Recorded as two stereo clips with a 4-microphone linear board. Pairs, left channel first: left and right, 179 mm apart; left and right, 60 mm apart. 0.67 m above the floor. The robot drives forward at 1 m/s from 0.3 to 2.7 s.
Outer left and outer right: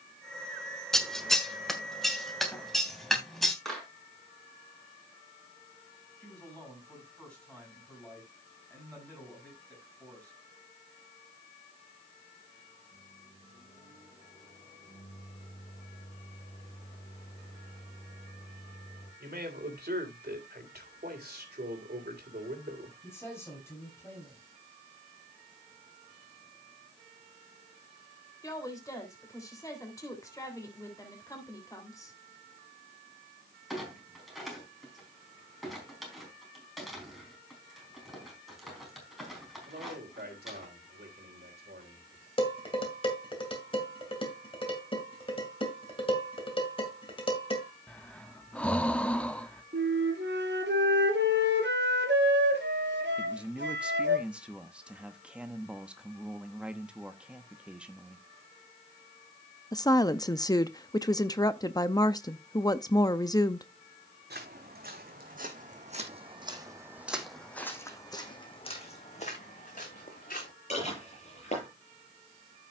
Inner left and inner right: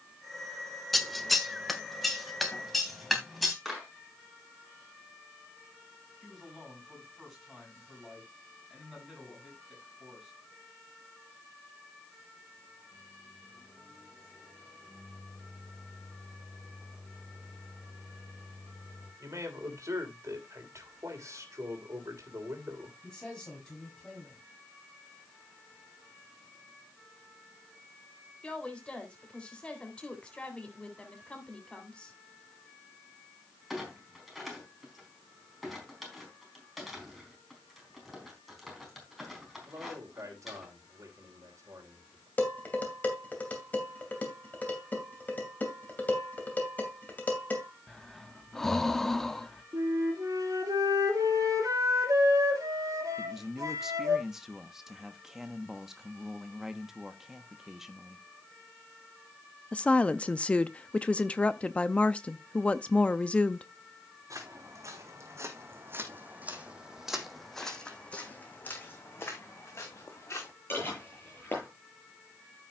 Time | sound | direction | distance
0.9 | scissors | 5° left (ahead or behind) | 1.1 m
3.6 | a clap | centre (ahead or behind) | 5.5 m
6.2 | a man speaking | 5° left (ahead or behind) | 6.5 m
12.9 | a microwave | 20° left (ahead or behind) | 7.5 m
19.2 | a man speaking | 65° right (ahead or behind) | 3 m
23.0 | a man speaking | 15° left (ahead or behind) | 5.5 m
28.4 | a woman speaking | 20° left (ahead or behind) | 3.5 m
33.7 | a clunk | centre (ahead or behind) | 4 m
39.7 | a man speaking | 65° right (ahead or behind) | 3 m
42.4 | dishes clattering | 30° left (ahead or behind) | 2.5 m
47.9 | breathing | 5° left (ahead or behind) | 0.7 m
49.7 | a flute | 85° right | 3 m
53.2 | a man speaking | 5° right (ahead or behind) | 0.9 m
59.7 | a woman speaking | 20° left (ahead or behind) | 0.5 m
64.3 | footsteps | 65° right (ahead or behind) | 3 m
70.7 | dishes clattering | 40° left (ahead or behind) | 8.5 m